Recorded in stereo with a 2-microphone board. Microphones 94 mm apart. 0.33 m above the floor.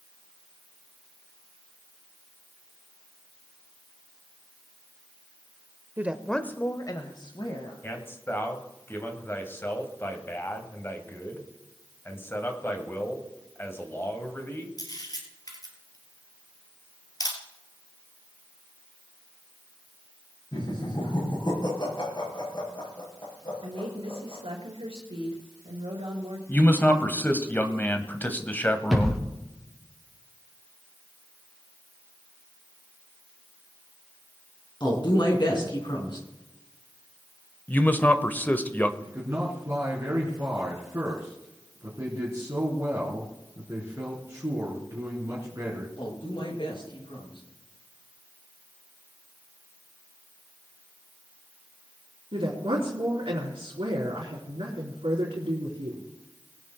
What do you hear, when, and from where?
6.0 s a woman speaking: 20° right (ahead or behind), 0.9 m; by 7.7 s 60° left (ahead or behind), 2 m
7.8 s a man speaking: 25° left (ahead or behind), 2.5 m
14.8 s a camera shutter: 40° left (ahead or behind), 2.5 m
20.5 s laughter: 55° left (ahead or behind), 7 m
23.6 s a woman speaking: 75° right (ahead or behind), 5 m
26.5 s a man speaking: 20° left (ahead or behind), 1.6 m
28.9 s a thud: centre (ahead or behind), 4.5 m
34.8 s a woman speaking: 55° left (ahead or behind), 4.5 m
37.7 s a man speaking: 20° left (ahead or behind), 1.0 m
39.0 s a man speaking: 30° right (ahead or behind), 4.5 m
46.0 s a woman speaking: 70° left (ahead or behind), 7 m
52.3 s a woman speaking: 65° right (ahead or behind), 4.5 m